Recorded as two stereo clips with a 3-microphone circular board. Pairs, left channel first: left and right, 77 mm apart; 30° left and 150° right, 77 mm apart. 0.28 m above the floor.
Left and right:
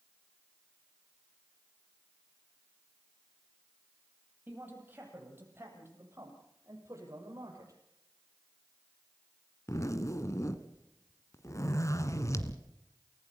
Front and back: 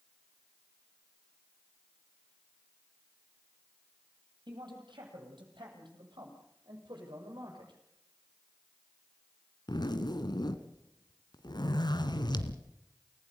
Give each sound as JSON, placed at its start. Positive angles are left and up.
{"t": 4.5, "sound": "a man speaking", "azimuth_deg": -155, "distance_m": 9.0}
{"t": 9.7, "sound": "a zipper", "azimuth_deg": 45, "distance_m": 1.7}